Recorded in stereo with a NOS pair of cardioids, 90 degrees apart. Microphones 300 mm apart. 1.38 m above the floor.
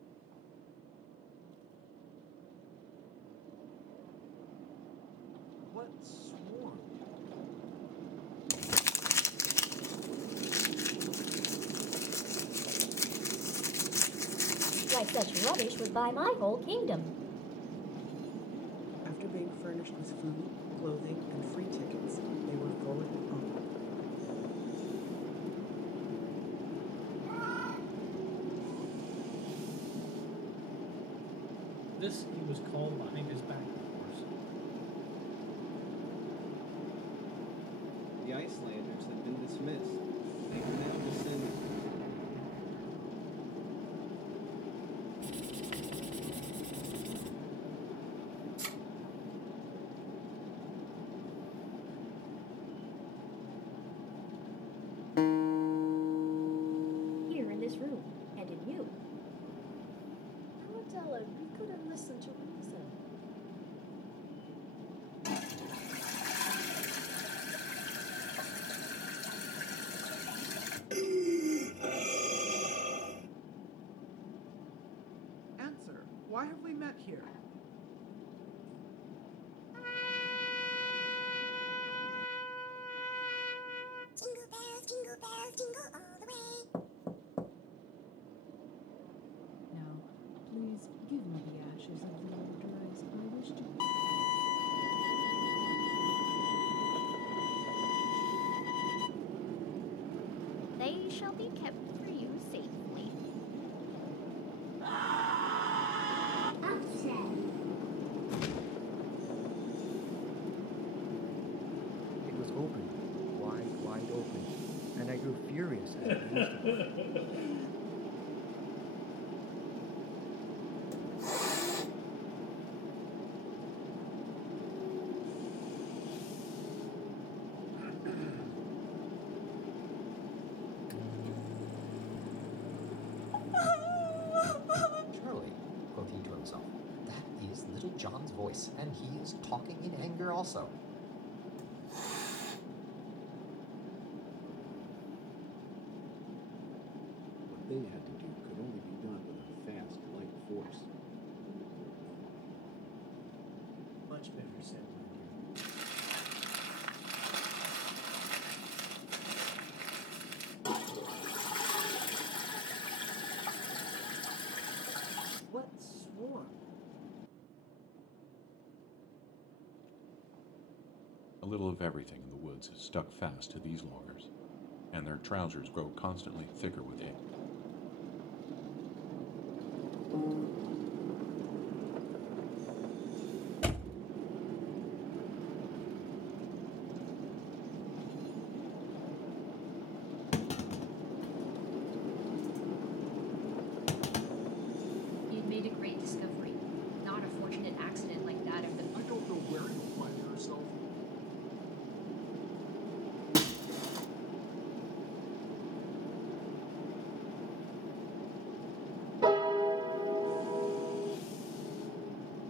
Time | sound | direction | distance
5.7 | a man speaking | 55° right | 1.0 m
8.5 | crumpling | 10° left | 0.6 m
14.9 | a woman speaking | 5° right | 1.9 m
19.1 | a woman speaking | 10° left | 1.2 m
27.2 | a cat meowing | 70° right | 2.5 m
32.0 | a man speaking | 45° right | 1.8 m
38.2 | a man speaking | 25° right | 1.3 m
40.5 | an explosion | 35° right | 1.3 m
45.2 | writing | 25° right | 1.6 m
48.6 | a thud | 60° right | 2 m
55.2 | a guitar | 30° left | 0.7 m
57.3 | a woman speaking | 20° right | 1.4 m
60.6 | a woman speaking | 15° right | 1.8 m
65.2 | a toilet flushing | 35° left | 1.2 m
70.9 | breathing | 25° right | 1.5 m
75.6 | a woman speaking | 60° right | 0.9 m
79.7 | a trumpet | 5° left | 2 m
84.2 | singing | 5° left | 0.8 m
86.7 | knocking | 10° left | 0.8 m
89.7 | a woman speaking | 40° left | 0.5 m
93.8 | a violin | 65° left | 0.8 m
100.8 | a woman speaking | 45° left | 0.6 m
104.8 | a scream | 45° right | 0.6 m
106.6 | a child speaking | 60° right | 0.9 m
108.3 | a whoosh | 70° left | 0.6 m
112.3 | a man speaking | 5° right | 0.7 m
116.0 | laughter | 45° left | 0.6 m
120.9 | a hiss | 10° left | 1.4 m
127.7 | throat clearing | 65° right | 2 m
130.7 | a microwave | 25° left | 1.1 m
133.3 | crying | 25° left | 1.0 m
135.1 | a man speaking | 15° right | 1.9 m
141.6 | a hiss | 65° right | 2.5 m
147.5 | a man speaking | 25° right | 1.4 m
154.1 | a man speaking | 70° right | 2.5 m
155.6 | crumpling | 65° right | 2.5 m
160.7 | a toilet flushing | 15° left | 1.1 m
165.5 | a man speaking | 65° right | 1.8 m
171.4 | a man speaking | 20° left | 0.8 m
180.1 | a piano | 5° left | 1.5 m
183.6 | a door slam | 5° left | 1.9 m
190.3 | a clunk | 20° left | 0.5 m
195.3 | a woman speaking | 60° right | 2 m
198.9 | a woman speaking | 70° right | 2.5 m
203.3 | breaking glass | 10° right | 1.4 m
209.2 | a piano | 15° right | 0.6 m